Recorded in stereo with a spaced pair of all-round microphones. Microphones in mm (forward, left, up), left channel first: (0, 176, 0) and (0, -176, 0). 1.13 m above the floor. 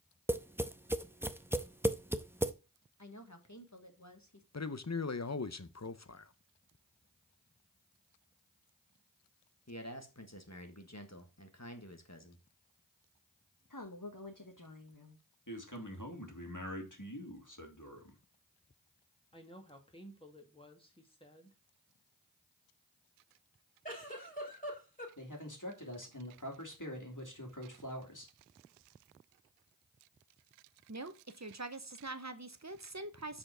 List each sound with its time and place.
0.3 s tapping: 5° right (ahead or behind), 0.5 m
3.0 s a woman speaking: 55° left (ahead or behind), 1.6 m
4.5 s a man speaking: 50° left (ahead or behind), 0.6 m
9.7 s a man speaking: 50° left (ahead or behind), 1.6 m
13.7 s a woman speaking: 70° left (ahead or behind), 1.2 m
15.5 s a man speaking: 65° left (ahead or behind), 2.5 m
19.3 s a woman speaking: 15° left (ahead or behind), 2 m
23.9 s a giggle: 25° left (ahead or behind), 3 m
25.2 s a man speaking: 65° left (ahead or behind), 2.5 m
30.9 s a woman speaking: 55° right (ahead or behind), 0.8 m